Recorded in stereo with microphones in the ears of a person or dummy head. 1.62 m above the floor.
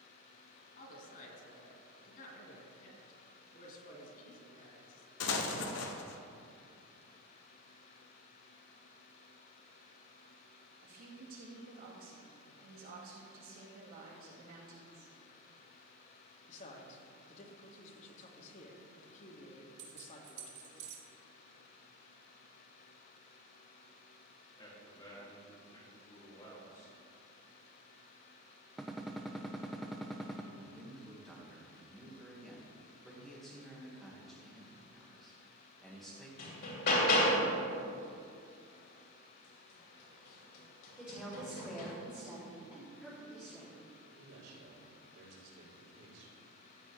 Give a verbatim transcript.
Other sites, you can't really attempt. Whereas what is easy as a few continued with oxen, and these oxen were to save their lives in the mountains. Besides, the difficulties which attack us here are peculiarly psychological. The tail was square and stubby and perfectly straight.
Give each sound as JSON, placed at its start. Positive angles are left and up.
{"t": 0.8, "sound": "a woman speaking", "side_deg": 50, "distance_m": 2.5}
{"t": 5.2, "sound": "an explosion", "side_deg": 85, "distance_m": 1.0}
{"t": 10.8, "sound": "a woman speaking", "side_deg": -50, "distance_m": 2.5}
{"t": 16.5, "sound": "a man speaking", "side_deg": 40, "distance_m": 1.5}
{"t": 19.8, "sound": "keys jangling", "side_deg": -40, "distance_m": 1.7}
{"t": 24.6, "sound": "a man speaking", "side_deg": 30, "distance_m": 3.5}
{"t": 28.8, "sound": "a gunshot", "side_deg": 0, "distance_m": 0.8}
{"t": 30.5, "sound": "a man speaking", "side_deg": 5, "distance_m": 2.5}
{"t": 36.4, "sound": "hammering", "side_deg": 60, "distance_m": 2.5}
{"t": 41.0, "sound": "a woman speaking", "side_deg": 0, "distance_m": 3.5}
{"t": 44.1, "sound": "a man speaking", "side_deg": -80, "distance_m": 4.0}